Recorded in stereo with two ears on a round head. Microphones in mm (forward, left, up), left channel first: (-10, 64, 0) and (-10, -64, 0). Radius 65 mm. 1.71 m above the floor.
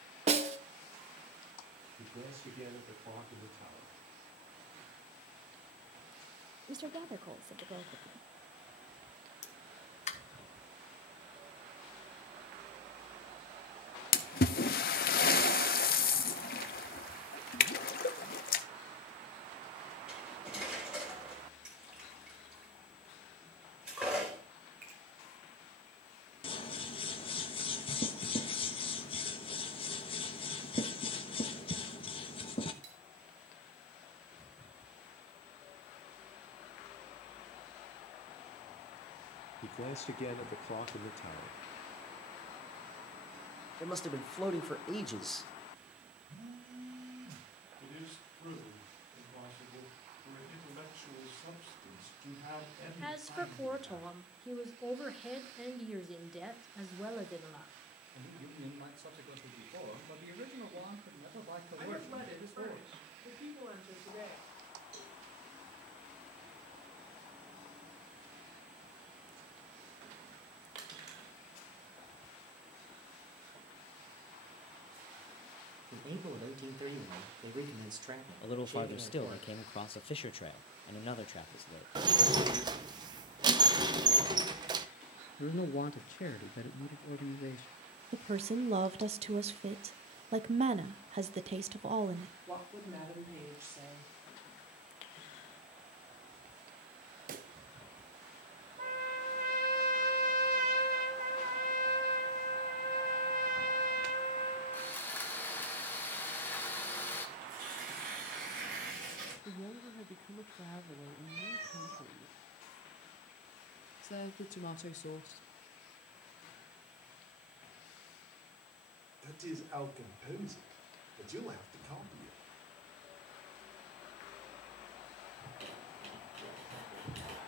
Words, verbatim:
He glanced again at the clock in the tower. Mister Gathercole, said the girl quickly. He glanced again at the clock in the tower. It must have been floating for ages. It is true, impossible for an intellectual substance to have any... As for poor Tom, he was over head and ears in debt as well as in luck. And the union might subsequently be formed, but the original one could never by coercion get his voice. The people answer today. In April of eighteen thirty-one, they recommenced trapping. A little farther still, they came across a fisher trail, and another trap was lit. There was no want of charity, but it needed organization. The person loved as to us fit, like manna has the taste of all in it. What would Madame Page say? The younger had become a traveler in new countries. Serve the tomato sauce. That is Al Composer, but you'll have to copy it.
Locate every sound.
0.3 s a snare drum: 45° right (ahead or behind), 1.0 m
2.0 s a man speaking: 45° right (ahead or behind), 8.5 m
6.7 s a woman speaking: 30° right (ahead or behind), 0.7 m
9.4 s a pop: 55° left (ahead or behind), 1.1 m
14.1 s a splash: 70° left (ahead or behind), 0.7 m
20.1 s cutlery clinking: 5° right (ahead or behind), 3.5 m
24.8 s a finger snap: 60° right (ahead or behind), 5 m
26.4 s scissors: 40° left (ahead or behind), 1.1 m
32.8 s cutlery clinking: 60° right (ahead or behind), 2.5 m
39.6 s a man speaking: 45° left (ahead or behind), 0.8 m
43.8 s a man speaking: centre (ahead or behind), 1.2 m
46.3 s a phone buzzing: 55° right (ahead or behind), 2.5 m
47.8 s a man speaking: 65° right (ahead or behind), 9.5 m
53.0 s a woman speaking: centre (ahead or behind), 1.5 m
58.1 s a man speaking: 85° right, 2.5 m
61.8 s a woman speaking: 40° right (ahead or behind), 5 m
64.9 s a cowbell: 85° right, 4.5 m
70.8 s crushing: 30° right (ahead or behind), 4 m
75.9 s a man speaking: 30° right (ahead or behind), 1.7 m
78.4 s a man speaking: 40° left (ahead or behind), 0.6 m
82.0 s dishes clattering: 30° right (ahead or behind), 0.8 m
85.4 s a man speaking: 60° left (ahead or behind), 0.8 m
88.1 s a woman speaking: 45° right (ahead or behind), 0.7 m
92.5 s a woman speaking: 20° right (ahead or behind), 3.5 m
97.3 s a pop: 60° right (ahead or behind), 0.7 m
98.8 s a trumpet: 60° right (ahead or behind), 3 m
104.7 s sawing: 15° left (ahead or behind), 1.2 m
107.4 s tearing paper: 70° right (ahead or behind), 6 m
109.5 s a woman speaking: 15° left (ahead or behind), 1.0 m
111.3 s a cat meowing: 50° right (ahead or behind), 4.5 m
114.0 s a woman speaking: 55° left (ahead or behind), 0.6 m
119.2 s a man speaking: 25° right (ahead or behind), 4 m
125.4 s a squeak: 50° right (ahead or behind), 5 m